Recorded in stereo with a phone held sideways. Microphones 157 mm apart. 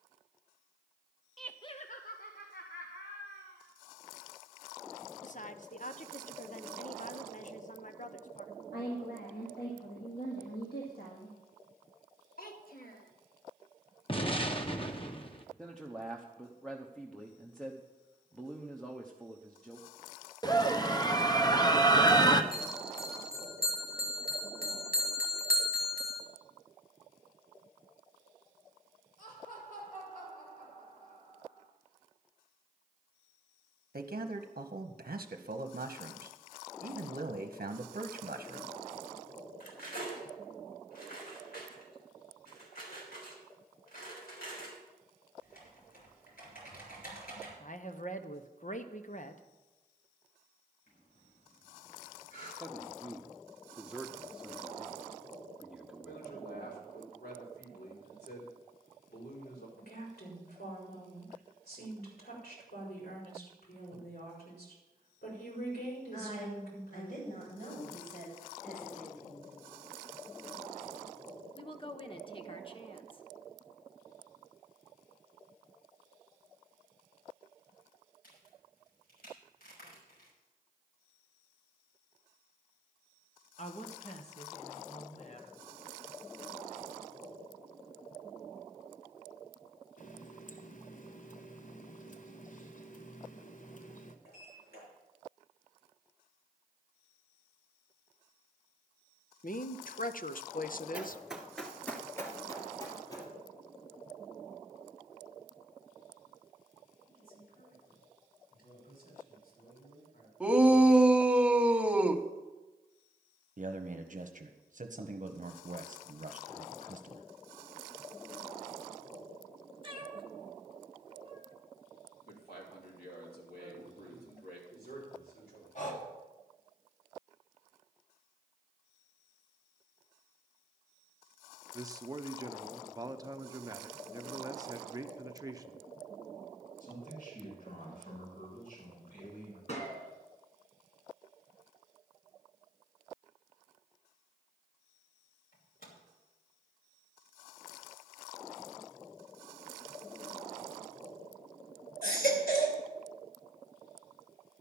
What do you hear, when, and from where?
1.4 s laughter: centre (ahead or behind), 0.5 m; by 3.6 s 80° left, 2 m
5.2 s a woman speaking: 55° left (ahead or behind), 0.7 m
8.7 s a woman speaking: 80° left, 2 m
12.4 s a child speaking: 70° left (ahead or behind), 1.9 m
14.1 s an explosion: 35° left (ahead or behind), 0.9 m
15.6 s a man speaking: 5° left (ahead or behind), 0.9 m
20.4 s a scream: 25° left (ahead or behind), 0.9 m
22.5 s a bell: 80° left, 1.5 m
29.2 s laughter: 65° left (ahead or behind), 5.5 m
33.9 s a man speaking: 70° right (ahead or behind), 0.8 m
39.6 s cutlery clinking: 75° left (ahead or behind), 3.5 m
45.4 s typing on a keyboard: 70° left (ahead or behind), 4.5 m
47.6 s a man speaking: 55° left (ahead or behind), 0.8 m
50.9 s breathing: 60° left (ahead or behind), 4 m
52.6 s a man speaking: 5° right (ahead or behind), 0.8 m
56.1 s a man speaking: 85° left, 4 m
59.8 s a woman speaking: 80° left, 4.5 m
66.1 s a woman speaking: 75° left (ahead or behind), 7 m
71.5 s a woman speaking: 35° left (ahead or behind), 1.0 m
78.2 s a crack: 70° left (ahead or behind), 6.5 m
83.6 s a woman speaking: 45° left (ahead or behind), 1.3 m
90.0 s a running tap: 55° left (ahead or behind), 1.0 m
94.2 s a sliding door: 75° left (ahead or behind), 6 m
99.4 s a woman speaking: 60° left (ahead or behind), 0.5 m
100.9 s running footsteps: 10° right (ahead or behind), 1.8 m; by 103.3 s 25° left (ahead or behind), 2.5 m
107.1 s a man speaking: 80° left, 6 m
110.4 s a shout: 10° right (ahead or behind), 1.1 m
113.6 s a man speaking: 55° right (ahead or behind), 0.9 m
119.8 s a cat meowing: 35° right (ahead or behind), 1.0 m
122.3 s a man speaking: 85° left, 3 m
123.6 s a man speaking: 85° left, 5.5 m
125.8 s breathing: 55° left (ahead or behind), 1.7 m
131.7 s a man speaking: 20° right (ahead or behind), 0.7 m
136.8 s a man speaking: 60° left (ahead or behind), 6.5 m
139.7 s a gunshot: 45° left (ahead or behind), 3 m
145.5 s a microwave: 65° left (ahead or behind), 2.5 m
152.0 s a baby crying: 70° left (ahead or behind), 2.5 m